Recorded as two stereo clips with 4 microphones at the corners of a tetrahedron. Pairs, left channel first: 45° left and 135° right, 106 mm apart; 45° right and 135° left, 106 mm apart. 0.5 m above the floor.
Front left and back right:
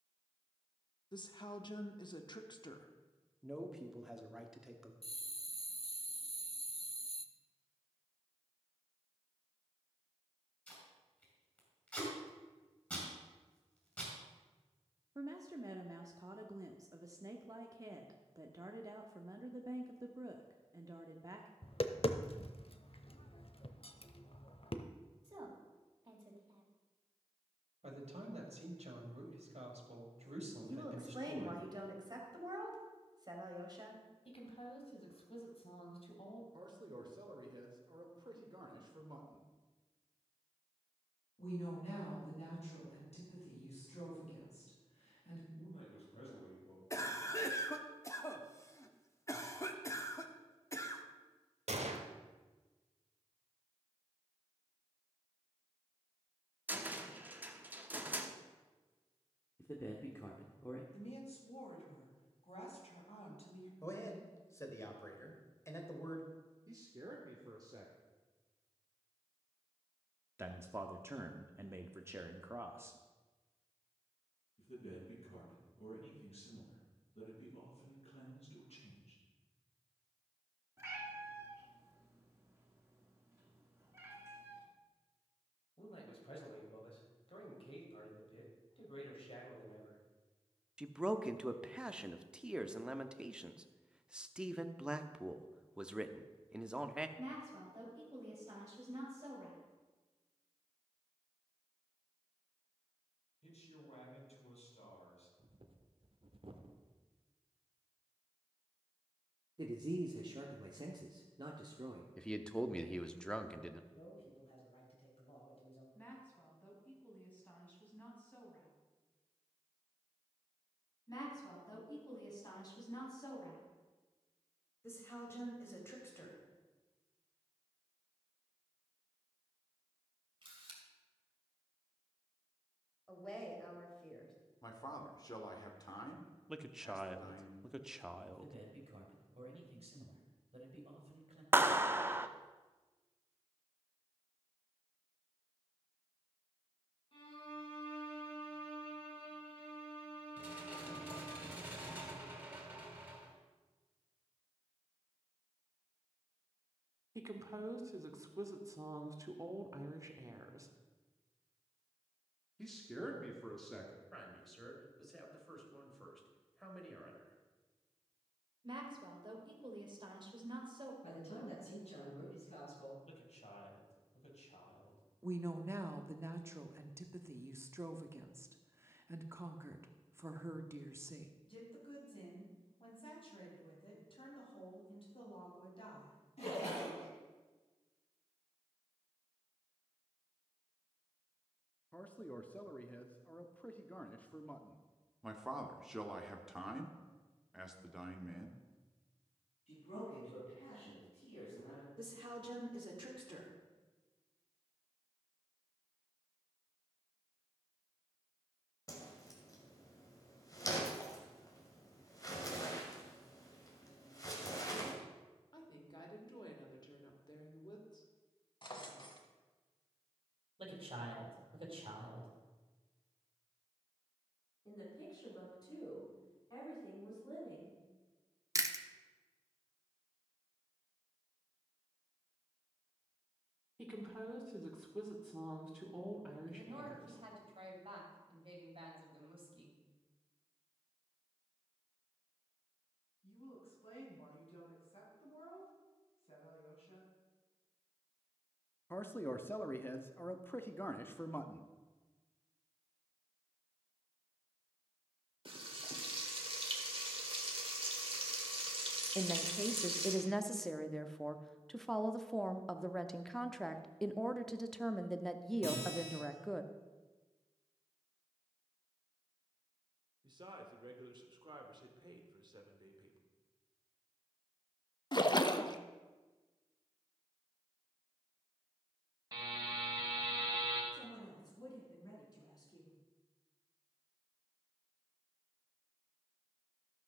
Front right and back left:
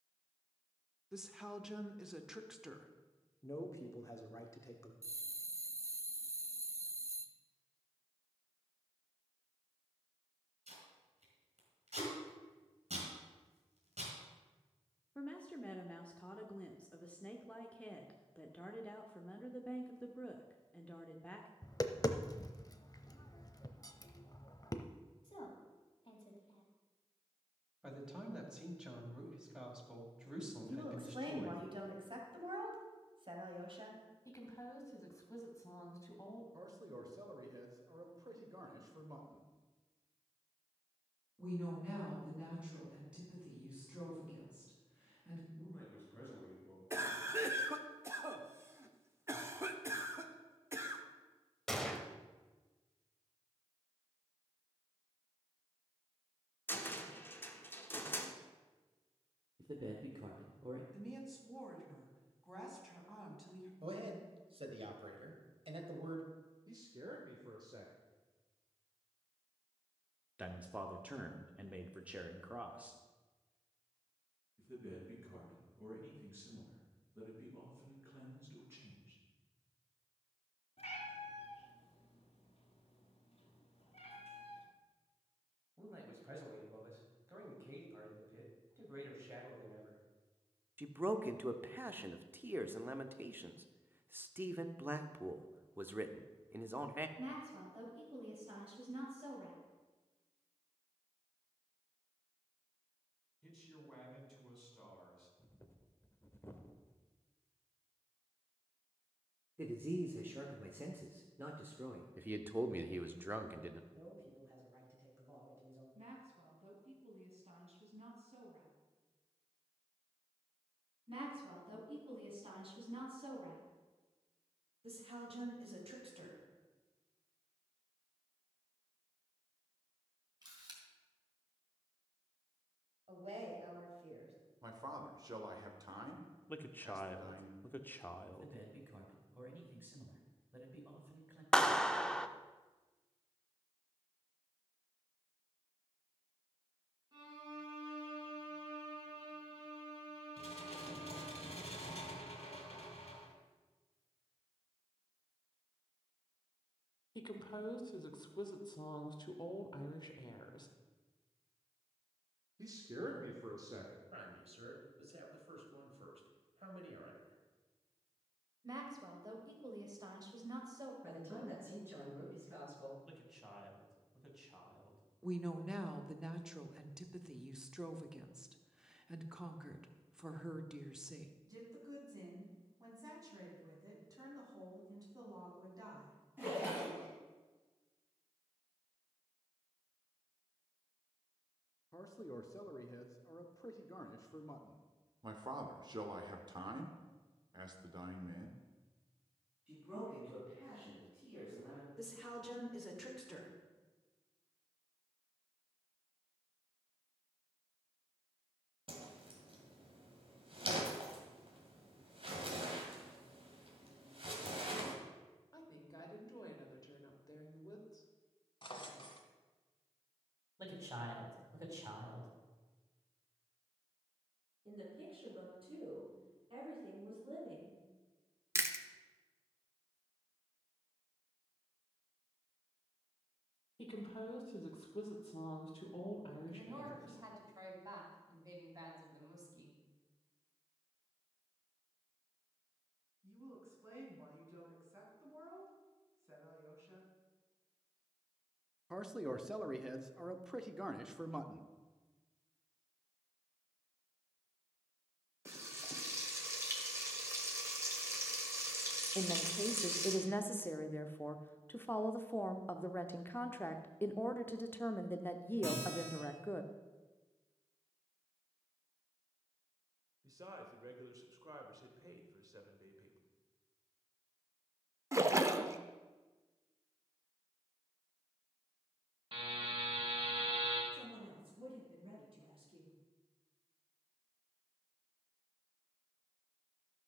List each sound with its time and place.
1.1 s a woman speaking: 55° left, 0.8 m
3.4 s a man speaking: 55° right, 1.3 m
5.0 s a bell: 75° left, 0.7 m
10.7 s tape being pulled: 120° left, 4 m
15.2 s a woman speaking: 115° right, 0.8 m
21.6 s tapping: 10° left, 0.7 m
25.2 s a woman speaking: 80° right, 2 m
27.8 s a man speaking: 145° right, 2 m
30.6 s a woman speaking: 175° left, 2 m
34.2 s a woman speaking: 20° left, 3 m
36.5 s a man speaking: 175° right, 2.0 m
41.4 s a woman speaking: 55° left, 5 m
45.6 s a man speaking: 30° left, 4 m
46.9 s a cough: 90° left, 1.2 m
51.7 s a gunshot: 130° right, 1.1 m
56.7 s a cupboard door: 85° right, 0.9 m
59.6 s a man speaking: 105° left, 1.0 m
60.9 s a woman speaking: 45° left, 3.5 m
63.8 s a man speaking: 110° left, 1.9 m
66.7 s a man speaking: 175° left, 1.3 m
70.4 s a man speaking: 165° right, 0.7 m
74.6 s a man speaking: 65° left, 6 m
80.8 s a cat meowing: 70° right, 1.9 m
85.8 s a man speaking: 70° left, 3.5 m
90.8 s a man speaking: 160° left, 0.7 m
97.2 s a woman speaking: 170° left, 3 m
103.4 s a man speaking: 45° left, 4.5 m
105.4 s breathing: 110° right, 0.9 m
109.6 s a man speaking: 165° right, 1.0 m
112.2 s a man speaking: 115° left, 0.7 m
113.9 s a man speaking: 65° left, 4 m
116.0 s a woman speaking: 120° left, 3.5 m
121.1 s a woman speaking: 100° left, 4 m
124.8 s a woman speaking: 110° left, 3 m
130.4 s a camera shutter: 175° right, 2.5 m
133.1 s a woman speaking: 130° left, 3 m
134.6 s a man speaking: 90° left, 1.6 m
136.5 s a man speaking: 60° right, 0.6 m
138.3 s a man speaking: 155° right, 2.5 m
141.5 s a clap: 115° right, 0.6 m
147.1 s a violin: 85° left, 4 m
150.4 s dishes clattering: 65° right, 2 m
157.2 s a woman speaking: 80° right, 1.2 m
162.6 s a man speaking: 130° left, 1.3 m
164.1 s a man speaking: 130° left, 2.5 m
168.6 s a woman speaking: 175° right, 2 m
171.0 s a man speaking: 65° left, 6.5 m
173.1 s a man speaking: 50° left, 2.5 m
175.2 s a woman speaking: 150° right, 0.9 m
181.5 s a woman speaking: 80° left, 4 m
186.4 s a splash: 65° left, 6.5 m
191.9 s a man speaking: 25° right, 0.7 m
195.2 s a man speaking: 140° left, 1.0 m
199.7 s a man speaking: 55° left, 5 m
202.0 s a woman speaking: 135° right, 1.8 m
208.9 s a whoosh: 100° left, 2.5 m
215.5 s a woman speaking: 5° left, 2 m
218.6 s a drawer: straight ahead, 1.2 m
220.6 s a man speaking: 165° right, 3 m
224.7 s a woman speaking: 100° left, 5.5 m
228.6 s chewing: 175° right, 0.7 m
233.8 s a woman speaking: 60° right, 1.6 m
236.5 s a woman speaking: 170° right, 3 m
243.2 s a woman speaking: 70° left, 4.5 m
248.9 s a man speaking: 60° left, 0.7 m
255.4 s frying: 165° right, 1.8 m
259.1 s a woman speaking: 40° right, 0.7 m
265.6 s a guitar: 70° left, 5.5 m
270.2 s a man speaking: 175° right, 1.5 m
275.1 s a splash: 80° left, 0.6 m
279.3 s a buzzer: 170° left, 4 m
280.9 s a woman speaking: 100° left, 5 m